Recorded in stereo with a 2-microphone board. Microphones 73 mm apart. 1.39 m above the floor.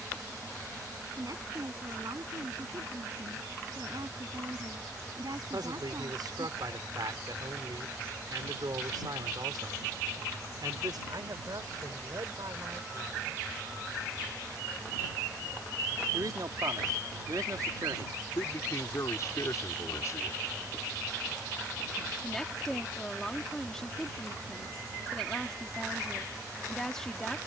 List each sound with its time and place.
1.2 s a woman speaking: 65° right (ahead or behind)
5.5 s a man speaking: 75° right (ahead or behind)
11.1 s a man speaking: 65° right (ahead or behind)
16.1 s a man speaking: 60° right (ahead or behind)
18.4 s a man speaking: 50° left (ahead or behind)
22.2 s a woman speaking: 10° left (ahead or behind)